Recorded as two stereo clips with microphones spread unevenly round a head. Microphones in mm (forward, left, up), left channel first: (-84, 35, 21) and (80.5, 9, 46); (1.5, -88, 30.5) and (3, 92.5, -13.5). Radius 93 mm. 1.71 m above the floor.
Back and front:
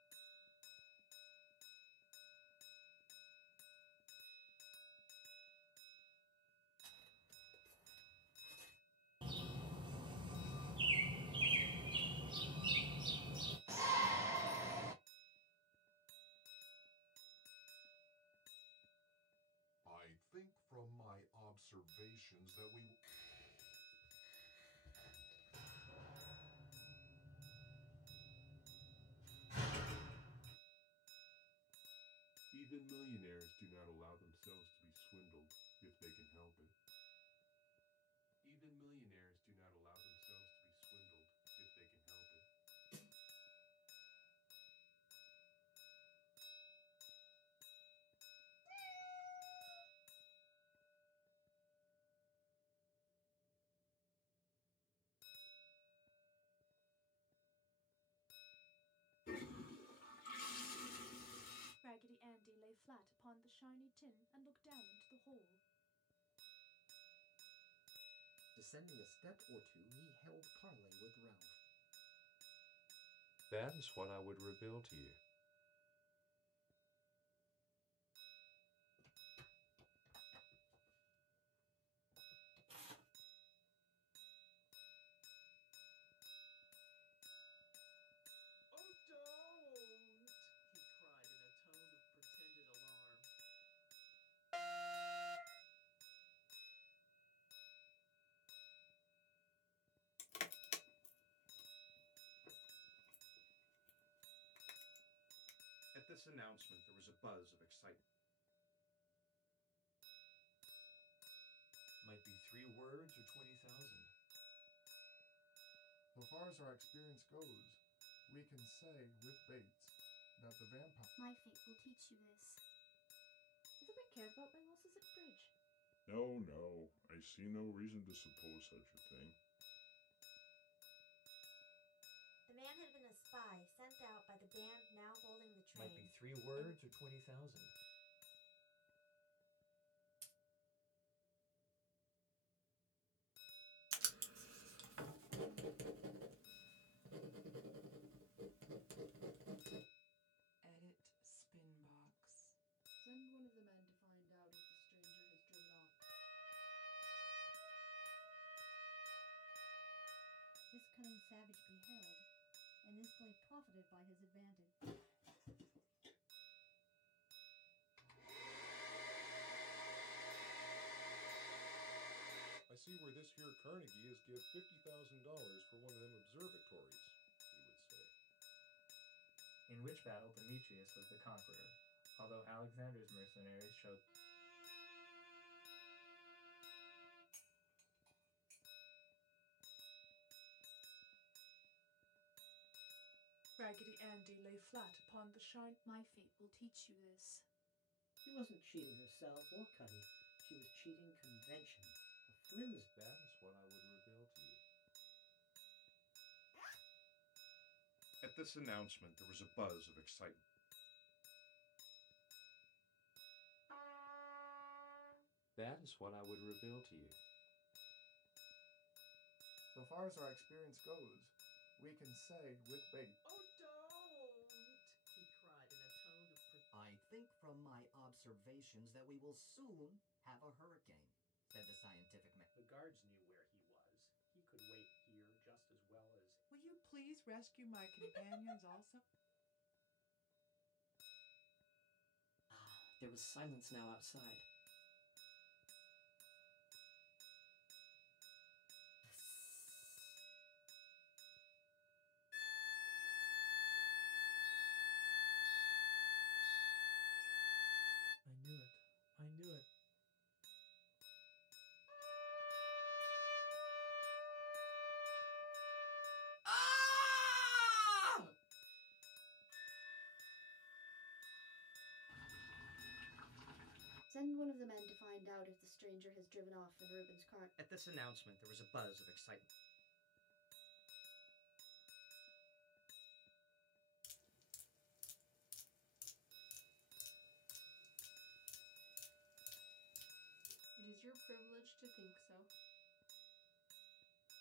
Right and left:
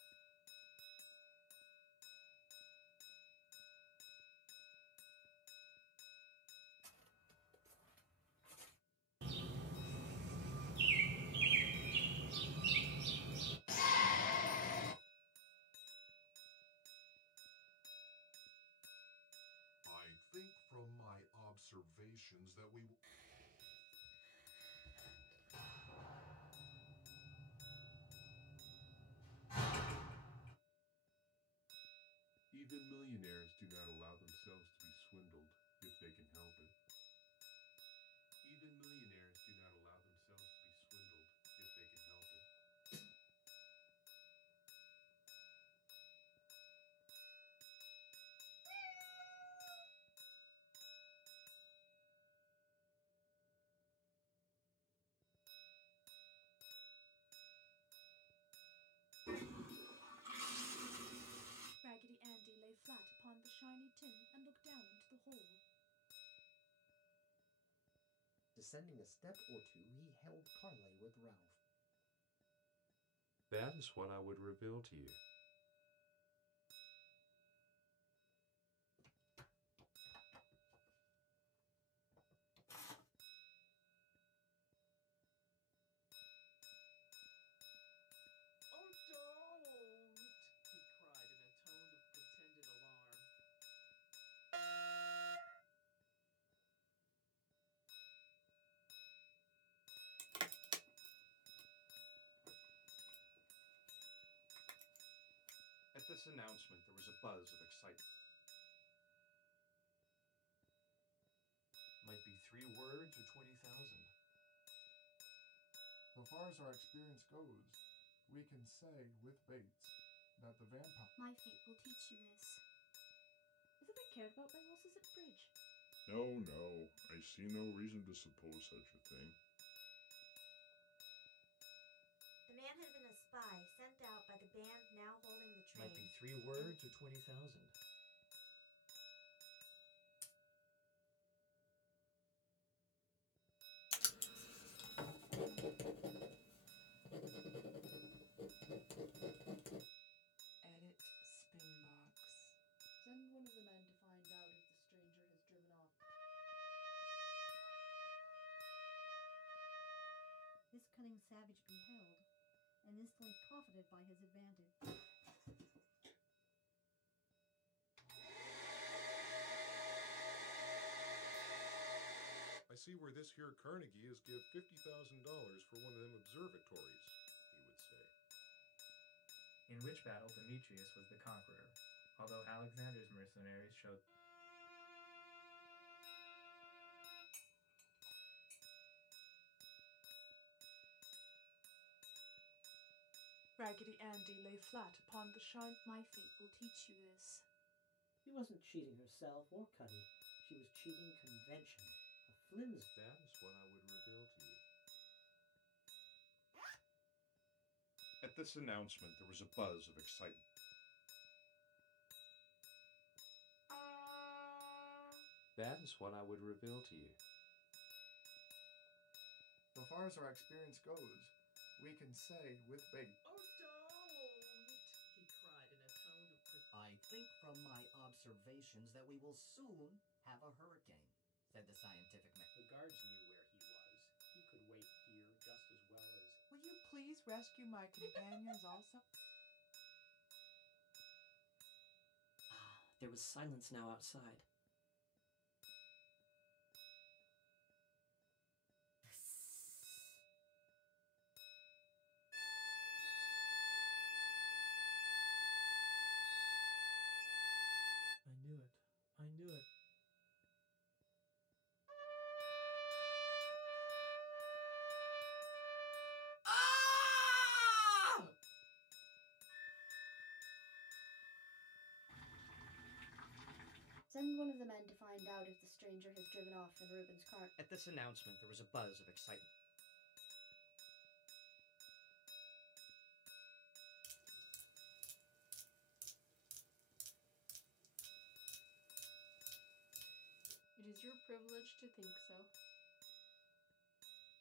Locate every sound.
6.8 s footsteps: 40° left, 2 m; by 8.8 s 60° right, 2.0 m
9.2 s a bird: 50° left, 0.6 m
13.7 s a shout: 75° right, 0.6 m
19.9 s a man speaking: 100° right, 1.5 m
23.0 s whispering: 140° left, 0.7 m
25.5 s a door slam: 50° right, 1.5 m
32.5 s a man speaking: 115° right, 1.3 m
38.4 s a man speaking: 95° right, 1.3 m
42.9 s a snare drum: 40° right, 2.0 m
48.6 s a cat meowing: 45° right, 1.5 m
59.3 s a toilet flushing: straight behind, 0.9 m
61.8 s a woman speaking: 65° left, 0.5 m
68.6 s a man speaking: 20° right, 1.1 m
73.5 s a man speaking: 75° left, 0.6 m
79.0 s footsteps: 15° left, 1.9 m; by 82.8 s 100° right, 2.5 m
82.7 s tearing paper: 40° right, 0.7 m
88.7 s a woman speaking: 30° right, 1.5 m
94.5 s an alarm: 80° left, 0.6 m
100.2 s crushing: 155° left, 0.5 m
105.9 s a man speaking: 30° right, 1.1 m
112.0 s a man speaking: 25° right, 1.7 m
116.2 s a man speaking: 155° right, 1.1 m
121.2 s a woman speaking: 110° right, 1.5 m
123.8 s a woman speaking: 105° right, 0.6 m
126.1 s a man speaking: 140° right, 0.6 m
132.5 s a woman speaking: 45° left, 1.5 m
135.7 s a man speaking: 65° left, 0.7 m
140.2 s scissors: 35° right, 0.7 m
143.9 s writing: 30° right, 0.8 m
150.6 s a woman speaking: 25° right, 1.9 m
153.0 s a woman speaking: 30° right, 1.2 m
156.0 s a trumpet: 55° left, 1.1 m
160.7 s a woman speaking: 55° right, 1.4 m
164.8 s a thud: straight behind, 1.7 m
168.0 s a hair dryer: 110° right, 1.9 m
172.7 s a man speaking: 70° right, 0.5 m
179.7 s a man speaking: 80° right, 1.1 m
184.1 s a violin: 15° right, 1.3 m
187.3 s cutlery clinking: 35° right, 1.9 m
193.6 s a woman speaking: 5° right, 1.0 m
195.8 s a woman speaking: 175° right, 0.9 m
198.3 s a man speaking: 145° right, 0.8 m
203.0 s a man speaking: 75° right, 0.6 m
206.5 s a zipper: 150° left, 0.5 m
208.2 s a man speaking: 150° right, 0.6 m
213.7 s a trumpet: 10° right, 2 m
215.6 s a man speaking: 120° right, 0.6 m
219.8 s a man speaking: 75° right, 0.9 m
223.2 s a woman speaking: 55° left, 1.4 m
226.7 s a man speaking: 25° left, 1.4 m
232.6 s a man speaking: 25° right, 1.7 m
236.5 s a woman speaking: 145° right, 0.6 m
238.0 s a giggle: 155° left, 1.2 m
242.5 s a man speaking: 125° right, 0.9 m
249.0 s a hiss: 110° left, 0.8 m
252.3 s a violin: 150° right, 0.9 m
258.2 s a man speaking: 35° left, 0.5 m
261.9 s a trumpet: 30° left, 1.4 m
266.4 s a scream: 95° right, 1.6 m
269.5 s a flute: 40° right, 1.9 m
272.1 s boiling: 110° right, 2.0 m
274.1 s a woman speaking: 10° left, 1.1 m
277.6 s a man speaking: 40° right, 0.6 m
284.0 s dripping: 140° left, 0.8 m
290.8 s a woman speaking: 10° right, 1.2 m